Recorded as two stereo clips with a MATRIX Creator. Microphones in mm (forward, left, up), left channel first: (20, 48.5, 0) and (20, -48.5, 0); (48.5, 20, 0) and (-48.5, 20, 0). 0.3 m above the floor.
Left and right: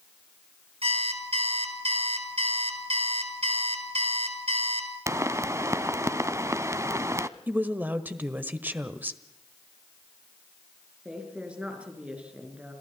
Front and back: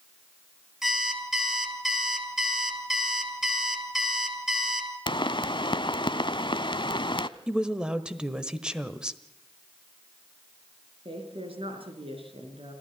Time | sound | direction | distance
0.8 | an alarm clock | 95° right | 3.5 m
5.1 | a pop | 30° right | 0.7 m
7.5 | a woman speaking | 115° right | 1.2 m
11.1 | a woman speaking | 170° right | 5.5 m